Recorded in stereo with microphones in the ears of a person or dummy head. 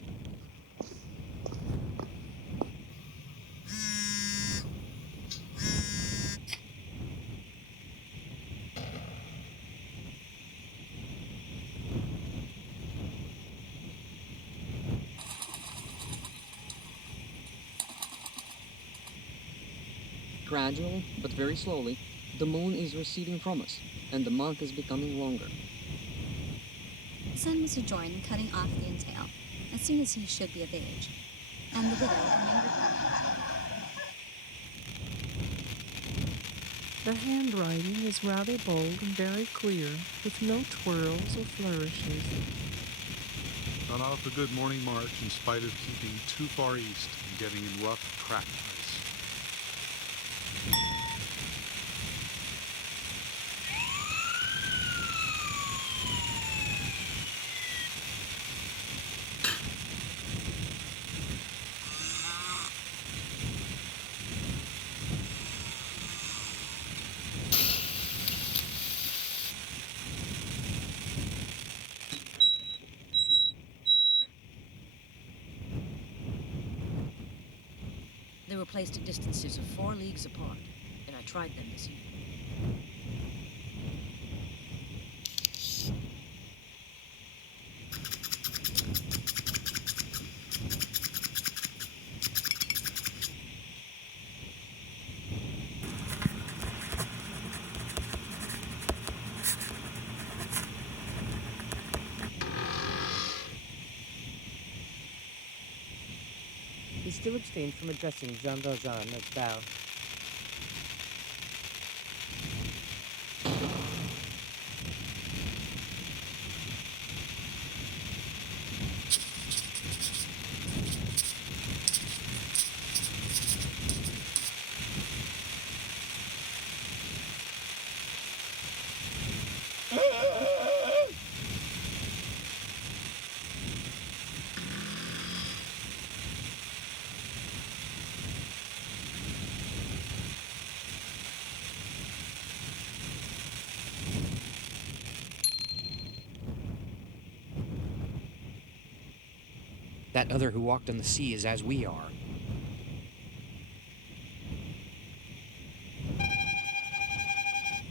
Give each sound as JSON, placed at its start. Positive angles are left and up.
{"t": 0.4, "sound": "footsteps", "side_deg": -65}
{"t": 2.9, "sound": "a phone buzzing", "side_deg": 70}
{"t": 6.5, "sound": "a thud", "side_deg": 0}
{"t": 8.8, "sound": "an explosion", "side_deg": 40}
{"t": 15.2, "sound": "a bird", "side_deg": -25}
{"t": 20.5, "sound": "a man speaking", "side_deg": -25}
{"t": 27.4, "sound": "a woman speaking", "side_deg": -55}
{"t": 31.7, "sound": "laughter", "side_deg": 65}
{"t": 37.0, "sound": "a woman speaking", "side_deg": -50}
{"t": 43.9, "sound": "a man speaking", "side_deg": 70}
{"t": 50.7, "sound": "a clink", "side_deg": 25}
{"t": 53.6, "sound": "a siren", "side_deg": 50}
{"t": 59.4, "sound": "cutlery clinking", "side_deg": 5}
{"t": 61.8, "sound": "a squeak", "side_deg": -15}
{"t": 67.5, "sound": "a hiss", "side_deg": 30}
{"t": 72.1, "sound": "a fire alarm", "side_deg": -55}
{"t": 78.5, "sound": "a woman speaking", "side_deg": 70}
{"t": 85.2, "sound": "tape being pulled", "side_deg": 35}
{"t": 87.9, "sound": "scissors", "side_deg": 85}
{"t": 92.5, "sound": "a clink", "side_deg": 85}
{"t": 95.8, "sound": "writing", "side_deg": -10}
{"t": 102.4, "sound": "a cupboard door", "side_deg": 80}
{"t": 107.0, "sound": "a man speaking", "side_deg": -40}
{"t": 113.5, "sound": "an explosion", "side_deg": -30}
{"t": 119.1, "sound": "writing", "side_deg": -60}
{"t": 129.9, "sound": "a scream", "side_deg": -35}
{"t": 134.6, "sound": "a cupboard door", "side_deg": 80}
{"t": 145.4, "sound": "a bicycle bell", "side_deg": 45}
{"t": 150.1, "sound": "a man speaking", "side_deg": -40}
{"t": 156.2, "sound": "a violin", "side_deg": 40}